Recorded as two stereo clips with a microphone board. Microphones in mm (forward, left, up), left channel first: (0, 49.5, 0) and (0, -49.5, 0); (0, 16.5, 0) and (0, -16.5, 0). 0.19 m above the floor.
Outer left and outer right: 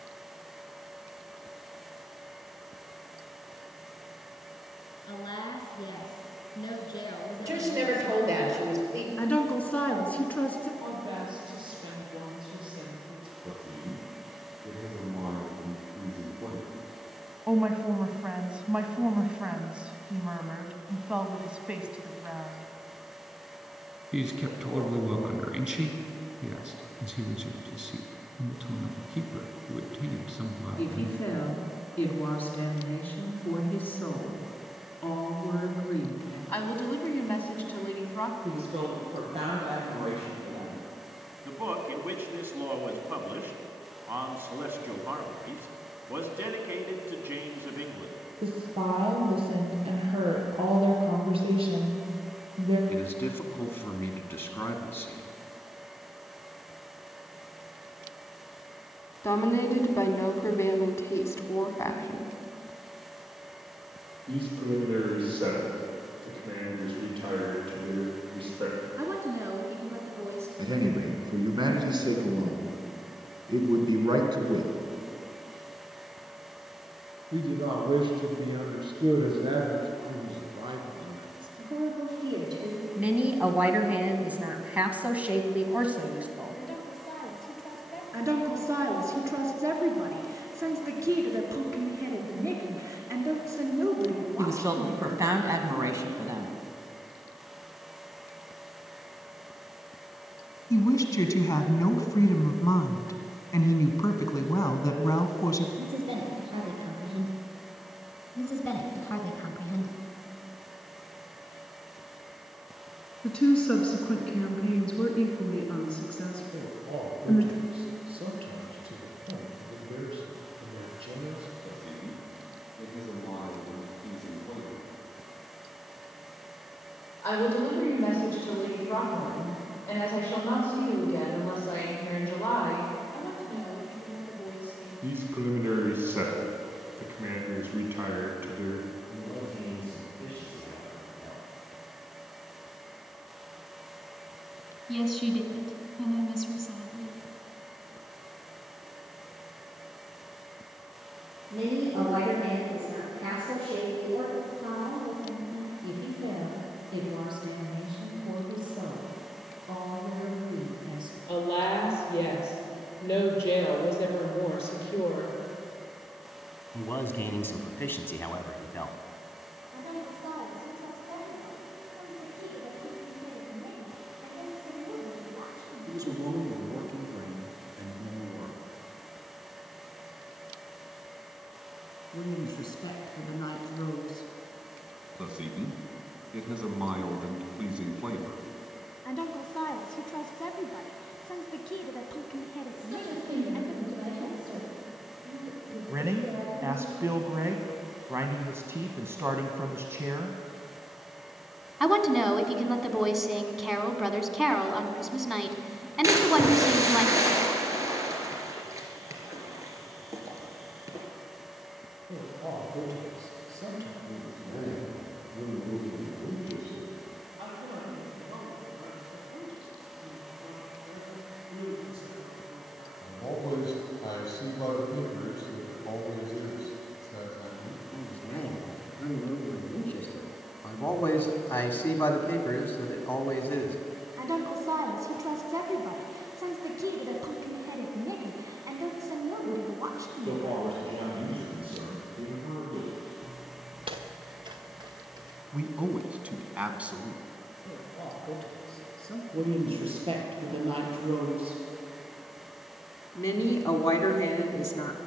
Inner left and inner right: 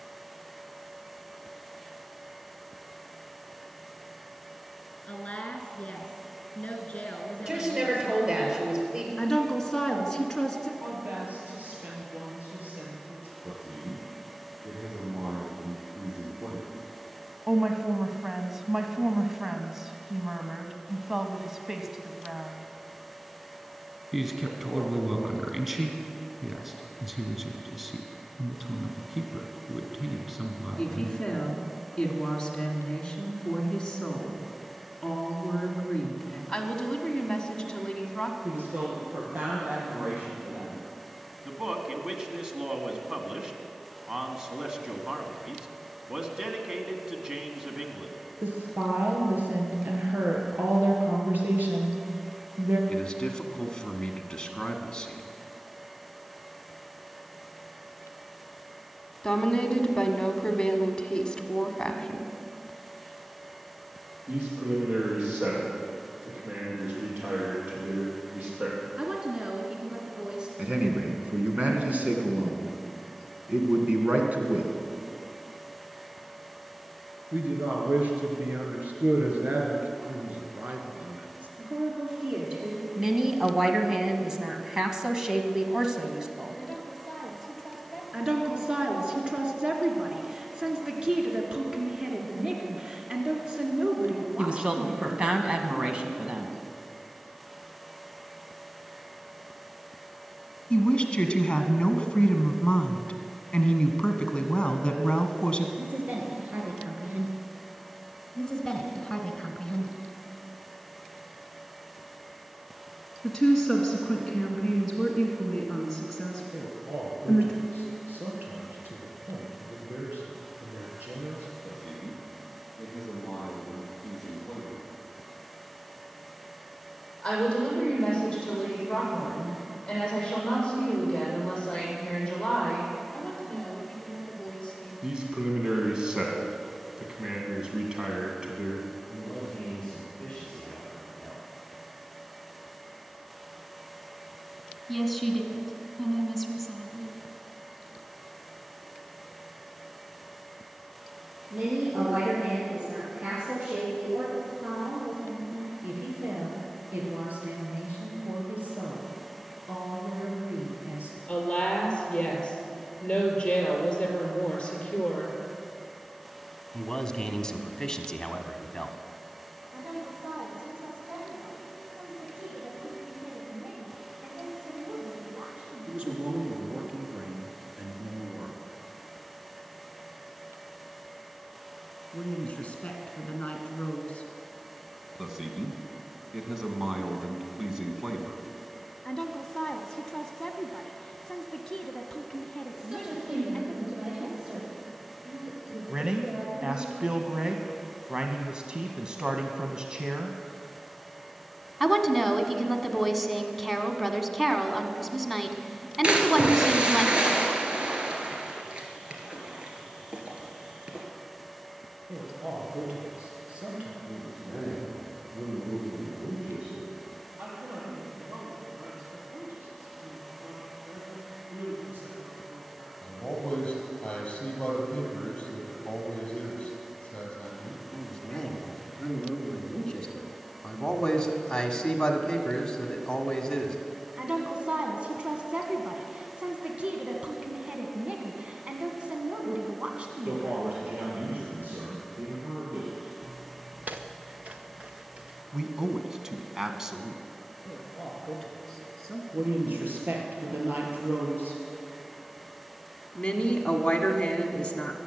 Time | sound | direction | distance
5.0 | a woman speaking | 45° left (ahead or behind) | 2.5 m
7.4 | a woman speaking | 35° right (ahead or behind) | 4.5 m
9.2 | a woman speaking | 15° left (ahead or behind) | 2 m
10.8 | a woman speaking | 55° right (ahead or behind) | 4.5 m
13.4 | a man speaking | 25° right (ahead or behind) | 7.5 m
17.5 | a woman speaking | 10° right (ahead or behind) | 1.1 m
24.1 | a man speaking | 10° right (ahead or behind) | 2.5 m
30.8 | a woman speaking | 20° left (ahead or behind) | 2.5 m
36.5 | a woman speaking | 20° left (ahead or behind) | 1.7 m
38.4 | a woman speaking | 80° right | 6 m
41.5 | a man speaking | 20° right (ahead or behind) | 1.8 m
48.4 | a woman speaking | 70° right (ahead or behind) | 3 m
52.9 | a man speaking | 25° left (ahead or behind) | 1.6 m
59.2 | a woman speaking | 30° left (ahead or behind) | 1.3 m
64.3 | a man speaking | 60° right (ahead or behind) | 5.5 m
69.0 | a woman speaking | 30° right (ahead or behind) | 2 m
70.6 | a man speaking | 50° right (ahead or behind) | 2.5 m
77.3 | a man speaking | 55° right (ahead or behind) | 2.5 m
80.0 | a man speaking | 60° right (ahead or behind) | 2 m
81.6 | a woman speaking | 40° right (ahead or behind) | 4 m
83.0 | a woman speaking | 15° right (ahead or behind) | 1.4 m
86.6 | a woman speaking | 5° left (ahead or behind) | 3.5 m
88.1 | a woman speaking | 35° right (ahead or behind) | 2.5 m
94.4 | a woman speaking | 30° right (ahead or behind) | 1.7 m
100.7 | a woman speaking | 35° left (ahead or behind) | 1.4 m
105.8 | a woman speaking | 65° right (ahead or behind) | 3 m
108.3 | a woman speaking | 10° left (ahead or behind) | 1.5 m
113.2 | a woman speaking | 10° left (ahead or behind) | 1.8 m
116.5 | a man speaking | 70° right (ahead or behind) | 4 m
121.6 | a man speaking | 5° left (ahead or behind) | 4 m
127.2 | a woman speaking | 25° left (ahead or behind) | 6.5 m
133.1 | a woman speaking | 20° left (ahead or behind) | 4.5 m
135.0 | a man speaking | 25° right (ahead or behind) | 1.9 m
139.1 | a man speaking | 20° left (ahead or behind) | 5 m
144.9 | a woman speaking | 5° right (ahead or behind) | 2 m
151.5 | a woman speaking | 65° right (ahead or behind) | 6.5 m
154.3 | a woman speaking | 30° right (ahead or behind) | 2.5 m
155.8 | a woman speaking | 55° right (ahead or behind) | 4.5 m
161.3 | a woman speaking | 30° left (ahead or behind) | 3.5 m
166.7 | a man speaking | 20° left (ahead or behind) | 1.1 m
169.7 | a woman speaking | 60° right (ahead or behind) | 8 m
175.9 | a man speaking | 40° right (ahead or behind) | 3 m
182.1 | a woman speaking | 45° left (ahead or behind) | 2 m
185.2 | a man speaking | 10° right (ahead or behind) | 1.8 m
189.1 | a woman speaking | 10° left (ahead or behind) | 1.0 m
192.7 | a woman speaking | 40° right (ahead or behind) | 7.5 m
195.9 | a man speaking | 25° right (ahead or behind) | 1.1 m
201.8 | a woman speaking | 5° right (ahead or behind) | 1.4 m
206.0 | a splash | 35° right (ahead or behind) | 2.5 m
212.1 | a man speaking | 30° right (ahead or behind) | 4.5 m
214.0 | a man speaking | 15° right (ahead or behind) | 5.5 m
217.4 | a man speaking | 75° right (ahead or behind) | 7 m
223.0 | a man speaking | 35° left (ahead or behind) | 4.5 m
227.9 | a man speaking | 15° left (ahead or behind) | 2.5 m
230.6 | a man speaking | 20° left (ahead or behind) | 1.7 m
234.2 | a woman speaking | 35° right (ahead or behind) | 1.5 m
240.2 | a man speaking | 65° right (ahead or behind) | 3.5 m
243.2 | footsteps | 80° right | 1.1 m
245.5 | a man speaking | 15° right (ahead or behind) | 1.3 m
247.7 | a man speaking | 5° left (ahead or behind) | 2.5 m
249.3 | a woman speaking | 75° right (ahead or behind) | 3.5 m
253.2 | a woman speaking | 30° left (ahead or behind) | 1.4 m